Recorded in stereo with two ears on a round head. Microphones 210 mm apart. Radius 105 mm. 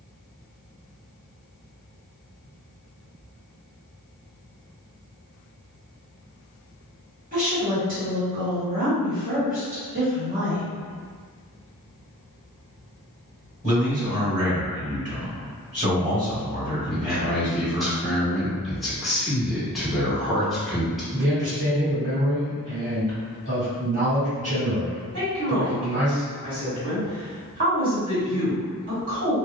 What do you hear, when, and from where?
7.3 s a woman speaking: 35° right (ahead or behind), 1.4 m
13.6 s a man speaking: 30° right (ahead or behind), 1.8 m
16.9 s a man speaking: centre (ahead or behind), 1.0 m
21.1 s a man speaking: 35° right (ahead or behind), 1.5 m
25.1 s a woman speaking: 55° right (ahead or behind), 1.8 m